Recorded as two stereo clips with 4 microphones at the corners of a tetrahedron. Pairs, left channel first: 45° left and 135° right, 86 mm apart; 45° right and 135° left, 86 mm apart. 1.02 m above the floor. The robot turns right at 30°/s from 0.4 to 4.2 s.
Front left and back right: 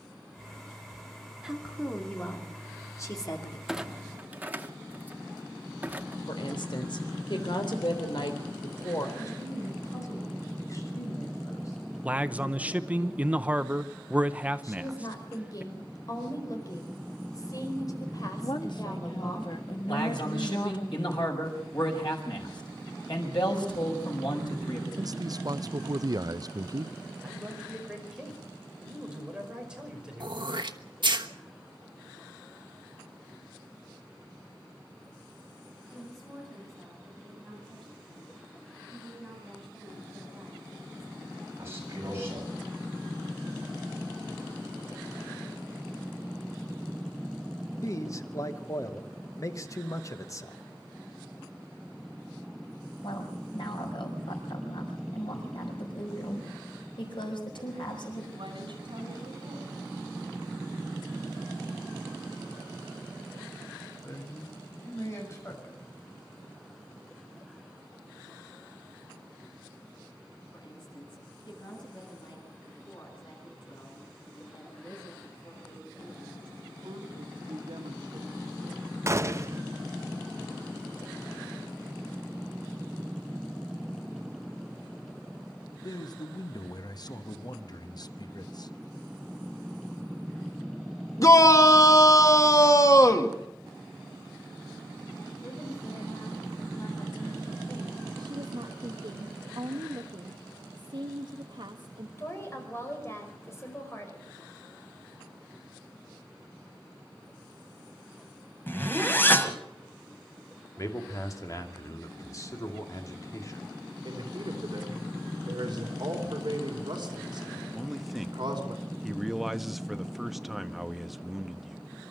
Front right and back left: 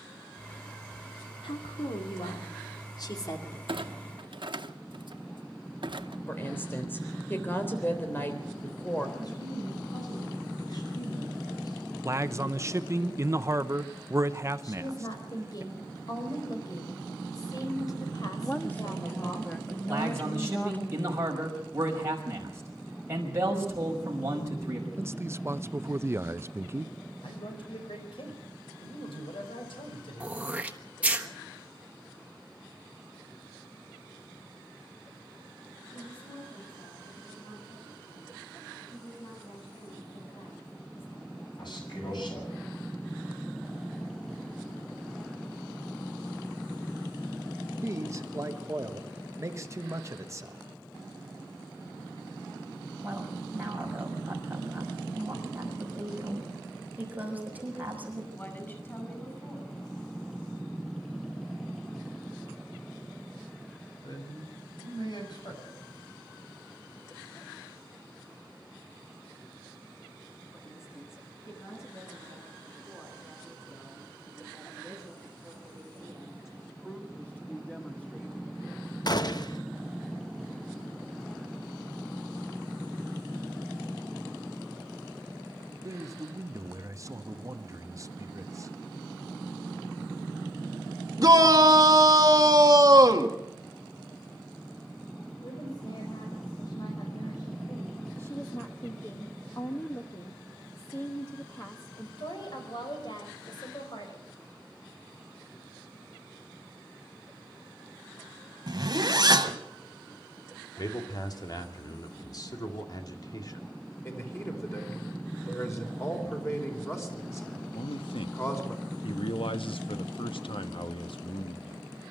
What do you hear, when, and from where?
1.4 s a woman speaking: 55° right, 3 m; by 3.6 s 10° left, 3 m
3.7 s a clunk: 140° left, 0.9 m; by 6.2 s 155° left, 0.9 m
6.3 s a woman speaking: 20° left, 3.5 m
9.2 s a woman speaking: 5° right, 7 m
12.1 s a man speaking: 160° left, 0.9 m
14.6 s a woman speaking: straight ahead, 5 m
18.4 s a woman speaking: 25° left, 2 m
19.9 s a man speaking: 75° left, 5.5 m
25.0 s a man speaking: 170° right, 0.5 m
27.2 s a man speaking: 55° right, 5.5 m
30.2 s throat clearing: 150° right, 1.2 m
35.9 s a woman speaking: 45° right, 8.5 m
41.6 s a man speaking: 75° right, 8 m
47.8 s a man speaking: 85° left, 1.1 m
53.0 s a woman speaking: 65° left, 6 m
58.4 s a woman speaking: 110° right, 5.5 m
64.0 s a man speaking: 15° right, 7.5 m
70.5 s a woman speaking: 15° left, 9 m
76.6 s a man speaking: 120° right, 1.9 m
79.1 s a gunshot: 80° right, 0.8 m
85.8 s a man speaking: 85° left, 0.9 m
91.2 s a shout: 95° left, 1.8 m
95.4 s a woman speaking: 5° right, 4.5 m
98.2 s a woman speaking: 110° right, 1.2 m
102.2 s a woman speaking: 15° right, 4.5 m
108.7 s a zipper: 105° left, 1.5 m
110.8 s a man speaking: 5° right, 2.5 m
114.0 s a man speaking: 105° right, 4.5 m
117.7 s a man speaking: 50° right, 0.9 m